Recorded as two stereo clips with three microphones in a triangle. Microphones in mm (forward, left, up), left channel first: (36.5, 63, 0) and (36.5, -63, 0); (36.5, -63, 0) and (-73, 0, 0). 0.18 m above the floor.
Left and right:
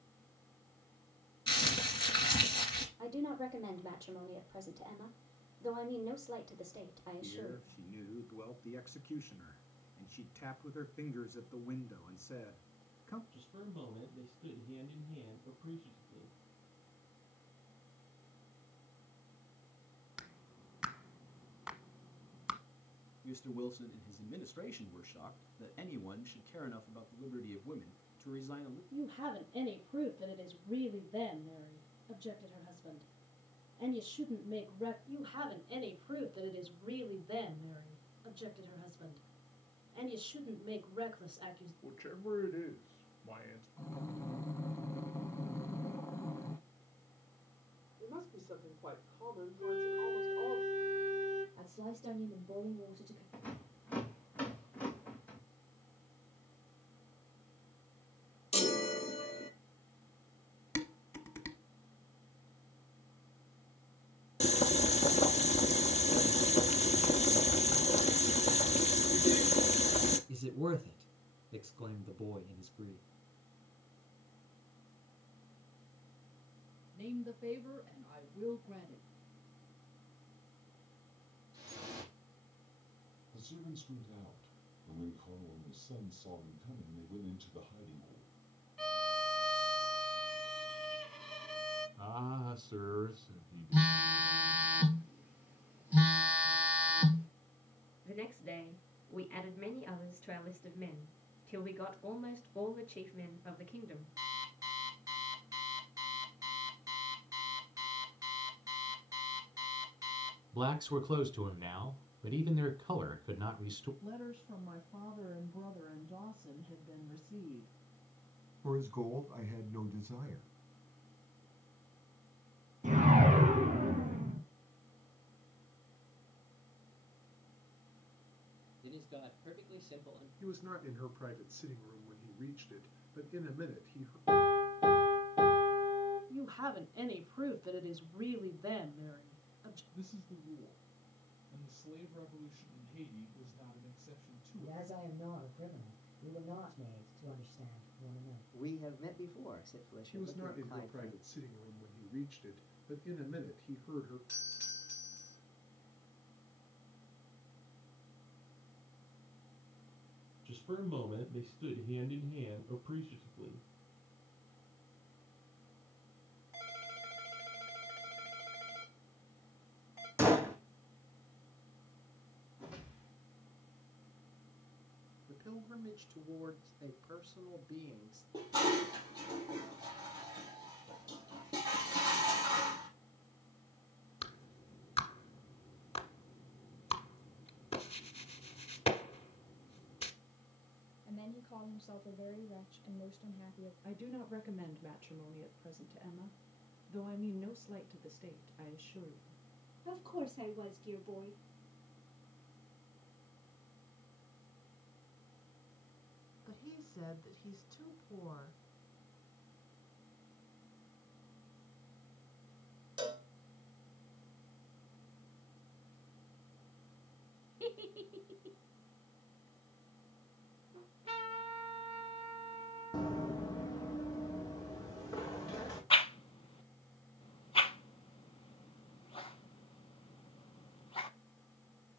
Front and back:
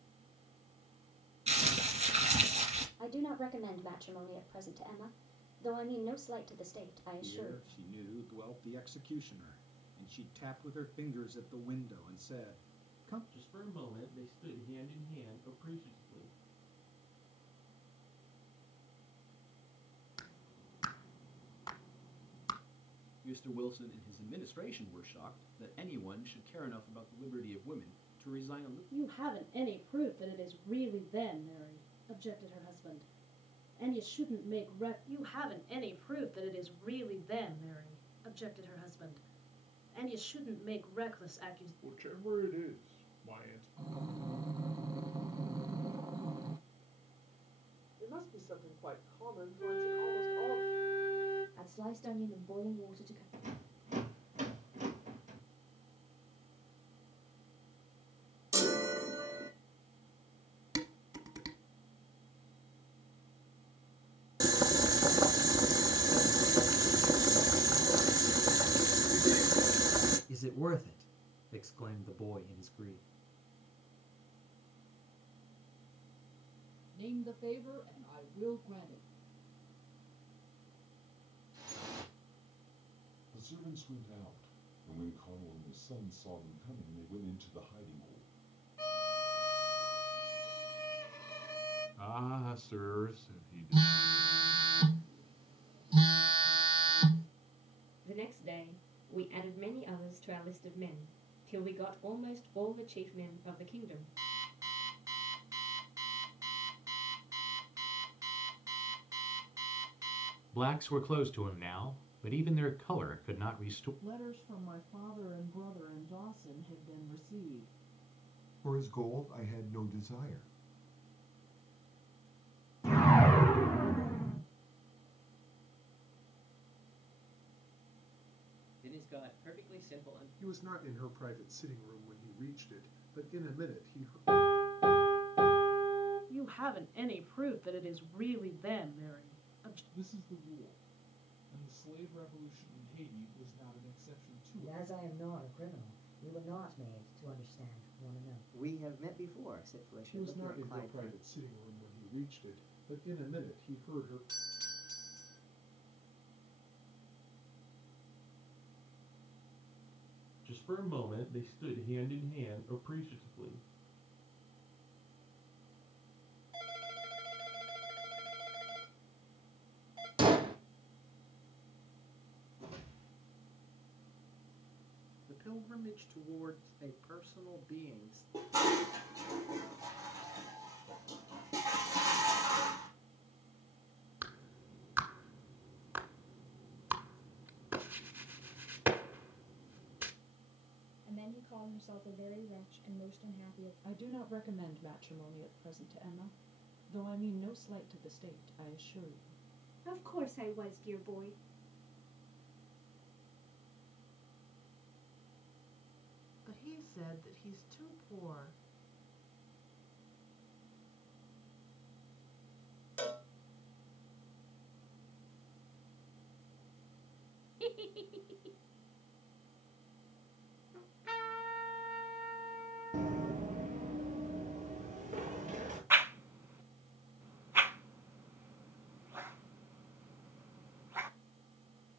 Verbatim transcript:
I do not recommend matrimony at present to Emma, though I mean no slight to the state, I assure you. Here she knew dwelt the executioner, and she tapped with her fingers at the window and said, "Come." Just for a moment, they stood hand in hand appreciatively. Mister Wilson and his administration were shocked that anyone should care enough about the liberty of women to resign a li- You haven't any proof that it is really them, Mary, objected her husband. And you shouldn't make ref- You haven't any proof that it is really them, Mary, objected her husband. And you shouldn't make reckless accusations. Whichever it is, my answer. It must be something quite common, for it's in almost all. Add sliced onion and boiling water to cook. Is it worth it? Exclaimed the boy in his grief. Name the favor, and I will grant it. The servants went out, and when Connell and his son saw them coming, they went into the hiding hole. Ah, sir, said he. The next day, we added many others to our list of men, till we got almost all the chief men of the kingdom. Blacks were close to him now, but even their color could not restore. Letters from my father and brother and Dawson had been received. For his gold I had no desire. It is God perfectly simple and... He was not in her private sitting room when he reached it, but in a minute he heard... You haven't any proof that it is really them, Mary. This is the rule, and the slave revolution in Haiti was not an exception to it. As I am not a criminal, we were not made to understand one another. We have met before, said Felicia. He was not in her private sitting room when he reached it, but in a minute he heard her... Just for a moment, they stood hand in hand appreciatively. Pilgrimage towards a personal being's and then you call himself a very wretch and most unhappy of... I do not recommend matrimony at present to Emma, though I mean no slight to the state, I assure you. Of course I was, dear boy. But he said that he's too poor.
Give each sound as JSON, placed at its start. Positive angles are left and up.
{"t": 1.5, "sound": "crumpling", "azimuth_deg": 135, "distance_m": 3.0}
{"t": 3.0, "sound": "a woman speaking", "azimuth_deg": -150, "distance_m": 5.0}
{"t": 7.2, "sound": "a man speaking", "azimuth_deg": 150, "distance_m": 1.7}
{"t": 13.3, "sound": "a man speaking", "azimuth_deg": -110, "distance_m": 2.5}
{"t": 20.2, "sound": "a clap", "azimuth_deg": -10, "distance_m": 1.0}
{"t": 23.2, "sound": "a man speaking", "azimuth_deg": 35, "distance_m": 1.1}
{"t": 28.9, "sound": "a woman speaking", "azimuth_deg": -145, "distance_m": 4.5}
{"t": 35.1, "sound": "a woman speaking", "azimuth_deg": -125, "distance_m": 2.5}
{"t": 41.8, "sound": "a man speaking", "azimuth_deg": 150, "distance_m": 2.5}
{"t": 43.8, "sound": "breathing", "azimuth_deg": 135, "distance_m": 0.8}
{"t": 48.0, "sound": "a woman speaking", "azimuth_deg": -150, "distance_m": 5.0}
{"t": 49.6, "sound": "a flute", "azimuth_deg": -110, "distance_m": 2.5}
{"t": 51.5, "sound": "a woman speaking", "azimuth_deg": -125, "distance_m": 3.0}
{"t": 53.3, "sound": "a rattle", "azimuth_deg": 170, "distance_m": 2.5}
{"t": 58.5, "sound": "a chime", "azimuth_deg": 90, "distance_m": 1.0}
{"t": 60.8, "sound": "dishes clattering", "azimuth_deg": 140, "distance_m": 1.1}
{"t": 64.4, "sound": "boiling", "azimuth_deg": 95, "distance_m": 0.9}
{"t": 70.3, "sound": "a man speaking", "azimuth_deg": -90, "distance_m": 2.0}
{"t": 76.9, "sound": "a woman speaking", "azimuth_deg": -165, "distance_m": 4.0}
{"t": 81.5, "sound": "dripping", "azimuth_deg": -150, "distance_m": 3.5}
{"t": 83.3, "sound": "a man speaking", "azimuth_deg": -135, "distance_m": 4.5}
{"t": 88.8, "sound": "a violin", "azimuth_deg": 10, "distance_m": 1.2}
{"t": 92.0, "sound": "a man speaking", "azimuth_deg": -110, "distance_m": 1.4}
{"t": 93.7, "sound": "a phone buzzing", "azimuth_deg": -165, "distance_m": 1.7}
{"t": 98.0, "sound": "a woman speaking", "azimuth_deg": 165, "distance_m": 3.0}
{"t": 104.2, "sound": "an alarm clock", "azimuth_deg": -150, "distance_m": 1.8}
{"t": 110.5, "sound": "a man speaking", "azimuth_deg": -100, "distance_m": 1.2}
{"t": 114.0, "sound": "a woman speaking", "azimuth_deg": -165, "distance_m": 4.5}
{"t": 118.6, "sound": "a man speaking", "azimuth_deg": -55, "distance_m": 1.4}
{"t": 122.8, "sound": "a whoosh", "azimuth_deg": -95, "distance_m": 2.0}
{"t": 128.8, "sound": "a man speaking", "azimuth_deg": -135, "distance_m": 3.0}
{"t": 130.4, "sound": "a man speaking", "azimuth_deg": -155, "distance_m": 2.5}
{"t": 134.3, "sound": "a piano", "azimuth_deg": -145, "distance_m": 4.5}
{"t": 136.3, "sound": "a woman speaking", "azimuth_deg": -135, "distance_m": 1.4}
{"t": 139.9, "sound": "a man speaking", "azimuth_deg": -175, "distance_m": 3.5}
{"t": 144.6, "sound": "a man speaking", "azimuth_deg": -115, "distance_m": 3.0}
{"t": 148.5, "sound": "a man speaking", "azimuth_deg": 100, "distance_m": 1.3}
{"t": 150.1, "sound": "a man speaking", "azimuth_deg": -175, "distance_m": 3.0}
{"t": 154.3, "sound": "a doorbell", "azimuth_deg": -155, "distance_m": 5.0}
{"t": 160.4, "sound": "a man speaking", "azimuth_deg": -100, "distance_m": 1.7}
{"t": 166.5, "sound": "a ringtone", "azimuth_deg": -155, "distance_m": 4.5}
{"t": 170.2, "sound": "a gunshot", "azimuth_deg": -160, "distance_m": 1.3}
{"t": 172.6, "sound": "a whoosh", "azimuth_deg": -170, "distance_m": 4.0}
{"t": 175.3, "sound": "a woman speaking", "azimuth_deg": -140, "distance_m": 2.5}
{"t": 178.3, "sound": "dishes clattering", "azimuth_deg": -145, "distance_m": 3.0}
{"t": 184.2, "sound": "a clap", "azimuth_deg": 80, "distance_m": 1.3}
{"t": 191.1, "sound": "a woman speaking", "azimuth_deg": 140, "distance_m": 2.5}
{"t": 193.8, "sound": "a woman speaking", "azimuth_deg": -160, "distance_m": 3.5}
{"t": 199.8, "sound": "a woman speaking", "azimuth_deg": -135, "distance_m": 3.5}
{"t": 206.5, "sound": "a woman speaking", "azimuth_deg": 40, "distance_m": 1.4}
{"t": 213.0, "sound": "a cowbell", "azimuth_deg": -100, "distance_m": 1.3}
{"t": 217.6, "sound": "a giggle", "azimuth_deg": -140, "distance_m": 0.9}
{"t": 220.7, "sound": "a trumpet", "azimuth_deg": -125, "distance_m": 3.5}
{"t": 222.9, "sound": "running footsteps", "azimuth_deg": 140, "distance_m": 0.5}
{"t": 225.9, "sound": "a whoosh", "azimuth_deg": 85, "distance_m": 0.6}